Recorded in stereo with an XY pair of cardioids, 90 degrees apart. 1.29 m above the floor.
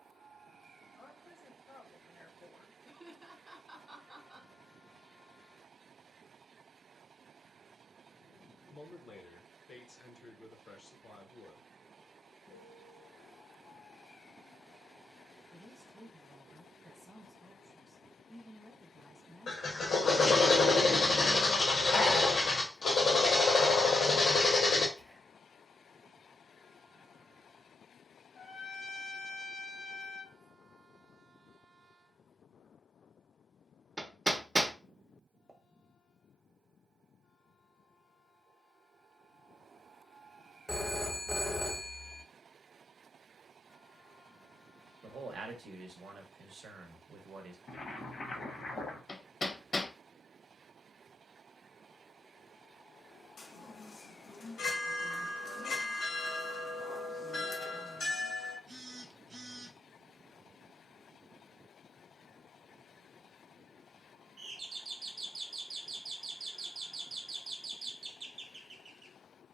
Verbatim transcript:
What was your problem there for? A moment later, Bates entered with a fresh supply of wood. It is true, however, that some sculptures even recognized magic. The whole attitude is one of concern with what is.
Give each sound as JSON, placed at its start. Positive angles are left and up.
{"t": 1.0, "sound": "a woman speaking", "azimuth_deg": 65, "distance_m": 1.1}
{"t": 2.9, "sound": "laughter", "azimuth_deg": -25, "distance_m": 1.0}
{"t": 8.7, "sound": "a man speaking", "azimuth_deg": 50, "distance_m": 0.7}
{"t": 12.5, "sound": "a piano", "azimuth_deg": 40, "distance_m": 0.8}
{"t": 15.5, "sound": "a woman speaking", "azimuth_deg": -25, "distance_m": 1.0}
{"t": 19.5, "sound": "a drill", "azimuth_deg": 55, "distance_m": 0.8}
{"t": 25.0, "sound": "whispering", "azimuth_deg": -30, "distance_m": 1.1}
{"t": 28.4, "sound": "a trumpet", "azimuth_deg": 65, "distance_m": 1.1}
{"t": 34.0, "sound": "hammering", "azimuth_deg": -10, "distance_m": 0.7}
{"t": 35.5, "sound": "a pop", "azimuth_deg": -20, "distance_m": 0.6}
{"t": 40.7, "sound": "a phone ringing", "azimuth_deg": 0, "distance_m": 0.7}
{"t": 45.0, "sound": "a man speaking", "azimuth_deg": -65, "distance_m": 0.7}
{"t": 47.7, "sound": "boiling", "azimuth_deg": 50, "distance_m": 0.9}
{"t": 49.1, "sound": "hammering", "azimuth_deg": 35, "distance_m": 0.8}
{"t": 53.4, "sound": "a chime", "azimuth_deg": 65, "distance_m": 1.0}
{"t": 58.7, "sound": "a phone buzzing", "azimuth_deg": -60, "distance_m": 0.9}
{"t": 64.4, "sound": "a doorbell", "azimuth_deg": -50, "distance_m": 0.9}